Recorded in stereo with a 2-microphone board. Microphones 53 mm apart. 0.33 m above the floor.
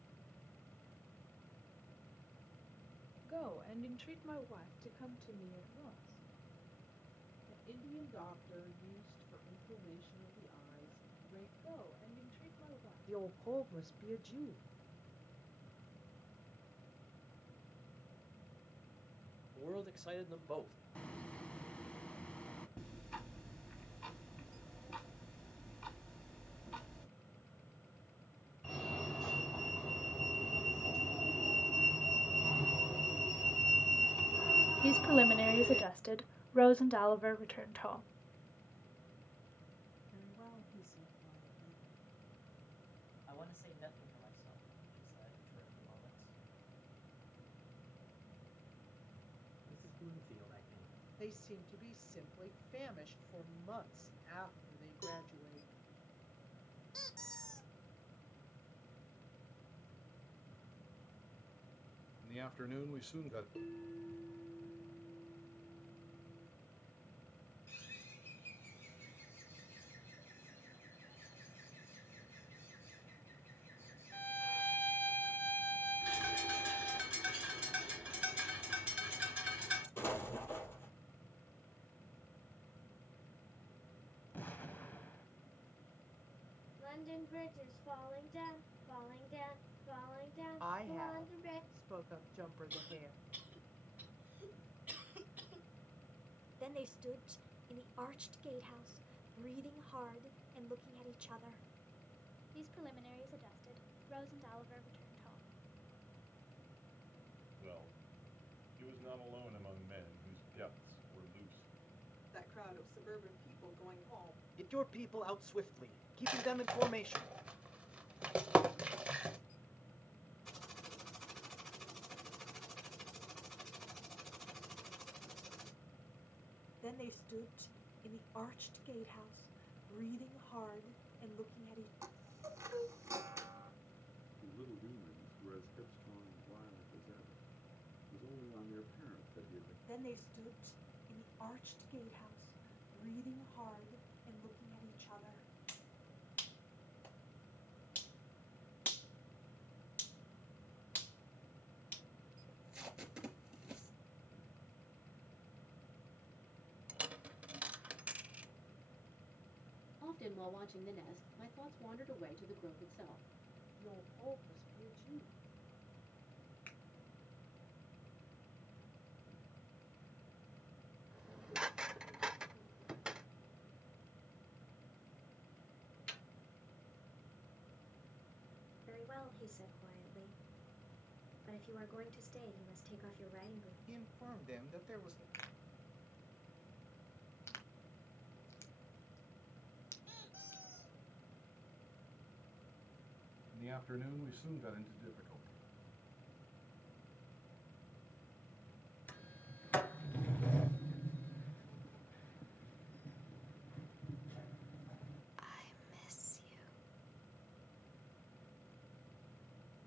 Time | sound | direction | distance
3.2 | a woman speaking | 10° right (ahead or behind) | 1.5 m
7.5 | a woman speaking | 30° left (ahead or behind) | 4 m
11.6 | a woman speaking | 25° left (ahead or behind) | 5.5 m
13.1 | a woman speaking | centre (ahead or behind) | 0.8 m
19.6 | a man speaking | 10° right (ahead or behind) | 0.9 m
20.9 | a hiss | 20° left (ahead or behind) | 1.0 m
22.8 | ticking | 15° left (ahead or behind) | 3 m
28.6 | a fire alarm | 10° left (ahead or behind) | 4 m
34.8 | a woman speaking | 25° left (ahead or behind) | 0.9 m
40.1 | a woman speaking | 55° left (ahead or behind) | 4 m
43.3 | a man speaking | 45° left (ahead or behind) | 3 m
49.7 | a man speaking | 40° right (ahead or behind) | 3.5 m
51.2 | a woman speaking | 15° left (ahead or behind) | 1.5 m
55.0 | a cowbell | 55° left (ahead or behind) | 2.5 m
56.9 | a squeak | 15° left (ahead or behind) | 0.9 m
62.2 | a man speaking | 5° left (ahead or behind) | 1.1 m
63.5 | a bell | 10° left (ahead or behind) | 3.5 m
67.7 | a bird | 45° left (ahead or behind) | 5 m
74.1 | a violin | 45° left (ahead or behind) | 0.5 m
76.0 | a bird | 20° right (ahead or behind) | 3.5 m
80.0 | an explosion | 40° left (ahead or behind) | 5 m
84.3 | an explosion | 35° left (ahead or behind) | 1.0 m
86.8 | singing | 5° left (ahead or behind) | 5 m
90.6 | a woman speaking | 20° right (ahead or behind) | 0.9 m
92.7 | a cough | 30° right (ahead or behind) | 3.5 m
96.6 | a woman speaking | 20° right (ahead or behind) | 0.8 m
102.5 | a woman speaking | centre (ahead or behind) | 0.9 m
107.6 | a man speaking | 35° right (ahead or behind) | 2.5 m
112.3 | a woman speaking | 20° left (ahead or behind) | 4.5 m
114.6 | a man speaking | 20° left (ahead or behind) | 0.9 m
116.3 | a rattle | 20° right (ahead or behind) | 1.0 m
120.5 | typing on a keyboard | 10° left (ahead or behind) | 3.5 m
126.8 | a woman speaking | 40° left (ahead or behind) | 1.6 m
132.0 | a chime | 65° right (ahead or behind) | 1.0 m
134.4 | a man speaking | 25° left (ahead or behind) | 4 m
139.9 | a woman speaking | 40° left (ahead or behind) | 2.5 m
145.7 | a finger snap | 30° left (ahead or behind) | 5.5 m
152.5 | tape being pulled | 15° right (ahead or behind) | 3 m
156.9 | a dropped coin | 25° right (ahead or behind) | 0.6 m
160.0 | a woman speaking | 25° left (ahead or behind) | 4.5 m
163.8 | a woman speaking | 15° left (ahead or behind) | 5.5 m
166.7 | a finger snap | 30° left (ahead or behind) | 3 m
171.1 | dishes clattering | 15° right (ahead or behind) | 0.6 m
176.1 | a snare drum | 15° left (ahead or behind) | 5.5 m
178.9 | a woman speaking | 10° left (ahead or behind) | 4 m
183.9 | a man speaking | 20° right (ahead or behind) | 1.5 m
185.3 | a pop | 55° left (ahead or behind) | 1.6 m
190.1 | a squeak | 35° right (ahead or behind) | 3.5 m
193.5 | a man speaking | 30° right (ahead or behind) | 1.7 m
199.1 | a sliding door | 35° left (ahead or behind) | 1.7 m
205.4 | whispering | 5° right (ahead or behind) | 1.3 m